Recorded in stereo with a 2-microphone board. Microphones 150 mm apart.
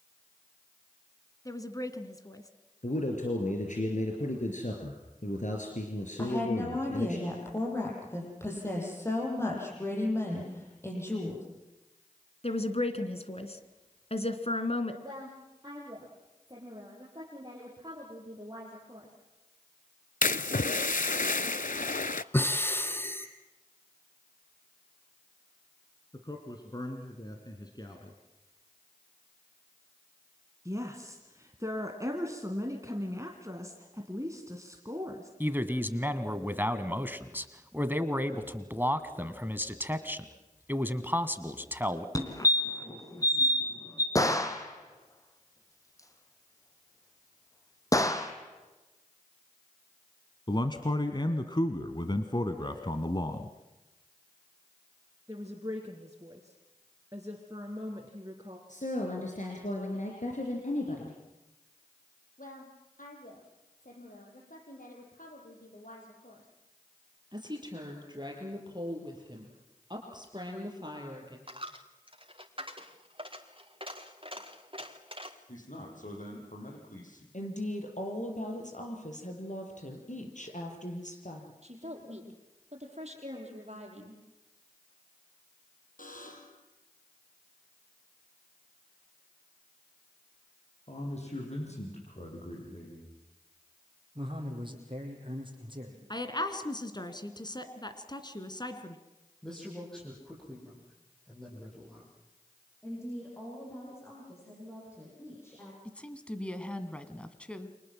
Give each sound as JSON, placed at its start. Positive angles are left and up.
{"t": 1.4, "sound": "a woman speaking", "side_deg": 25, "distance_m": 1.6}
{"t": 2.8, "sound": "a man speaking", "side_deg": 60, "distance_m": 3.5}
{"t": 6.2, "sound": "a woman speaking", "side_deg": 15, "distance_m": 8.0}
{"t": 12.4, "sound": "a woman speaking", "side_deg": 50, "distance_m": 2.0}
{"t": 15.0, "sound": "a woman speaking", "side_deg": -30, "distance_m": 5.5}
{"t": 20.2, "sound": "a splash", "side_deg": 75, "distance_m": 0.5}
{"t": 22.3, "sound": "breathing", "side_deg": 15, "distance_m": 1.1}
{"t": 26.1, "sound": "a man speaking", "side_deg": 30, "distance_m": 2.5}
{"t": 30.6, "sound": "a woman speaking", "side_deg": -25, "distance_m": 2.0}
{"t": 35.4, "sound": "a man speaking", "side_deg": -15, "distance_m": 1.4}
{"t": 42.1, "sound": "a fire alarm", "side_deg": 25, "distance_m": 3.0}
{"t": 44.1, "sound": "a gunshot", "side_deg": 25, "distance_m": 1.6}
{"t": 50.5, "sound": "a man speaking", "side_deg": 35, "distance_m": 1.2}
{"t": 55.3, "sound": "a woman speaking", "side_deg": -25, "distance_m": 2.5}
{"t": 58.7, "sound": "a woman speaking", "side_deg": 60, "distance_m": 3.5}
{"t": 62.4, "sound": "a woman speaking", "side_deg": 75, "distance_m": 6.5}
{"t": 67.3, "sound": "a woman speaking", "side_deg": -30, "distance_m": 5.0}
{"t": 71.5, "sound": "a dropped coin", "side_deg": -40, "distance_m": 2.5}
{"t": 75.5, "sound": "a man speaking", "side_deg": 65, "distance_m": 7.0}
{"t": 77.3, "sound": "a woman speaking", "side_deg": 60, "distance_m": 5.5}
{"t": 81.6, "sound": "a woman speaking", "side_deg": -50, "distance_m": 6.0}
{"t": 86.0, "sound": "a buzzer", "side_deg": 75, "distance_m": 4.0}
{"t": 90.9, "sound": "a man speaking", "side_deg": 50, "distance_m": 8.5}
{"t": 94.2, "sound": "a man speaking", "side_deg": -40, "distance_m": 5.5}
{"t": 96.1, "sound": "a woman speaking", "side_deg": 30, "distance_m": 2.5}
{"t": 99.4, "sound": "a man speaking", "side_deg": 5, "distance_m": 7.0}
{"t": 102.8, "sound": "a woman speaking", "side_deg": 20, "distance_m": 9.5}
{"t": 105.8, "sound": "a woman speaking", "side_deg": 10, "distance_m": 1.6}